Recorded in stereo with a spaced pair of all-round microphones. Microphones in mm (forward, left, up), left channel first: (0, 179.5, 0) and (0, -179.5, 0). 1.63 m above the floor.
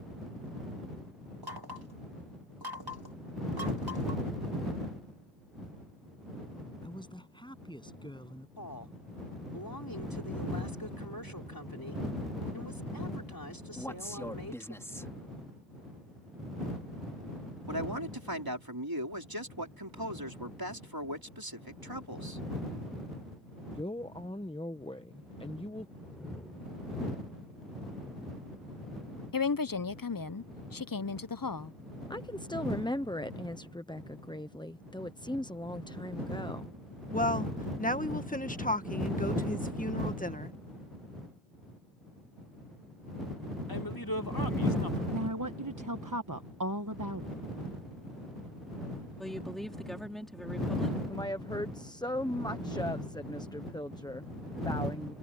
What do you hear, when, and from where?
1.4 s knocking: 85° right
6.8 s a man speaking: 15° left (ahead or behind)
8.6 s a woman speaking: 70° left (ahead or behind)
13.8 s a man speaking: 5° left (ahead or behind)
17.7 s a man speaking: 75° right (ahead or behind)
23.7 s a man speaking: 15° left (ahead or behind)
26.0 s a whoosh: 5° left (ahead or behind)
29.3 s a woman speaking: 65° left (ahead or behind)
32.1 s a woman speaking: 10° left (ahead or behind)
37.1 s a woman speaking: 20° left (ahead or behind)
43.7 s a man speaking: 75° left (ahead or behind)
45.1 s a woman speaking: 55° right (ahead or behind)
49.2 s a woman speaking: centre (ahead or behind)
51.1 s a woman speaking: 10° left (ahead or behind)